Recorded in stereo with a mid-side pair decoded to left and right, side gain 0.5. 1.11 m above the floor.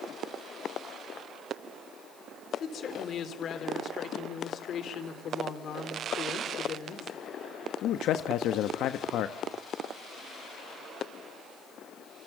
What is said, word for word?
It certainly is rather a striking illustration of the long arm of coincidence. Ooh, trespassers in a private park.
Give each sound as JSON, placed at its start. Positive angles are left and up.
{"t": 2.6, "sound": "a woman speaking", "azimuth_deg": 55, "distance_m": 3.5}
{"t": 7.8, "sound": "a man speaking", "azimuth_deg": 70, "distance_m": 1.2}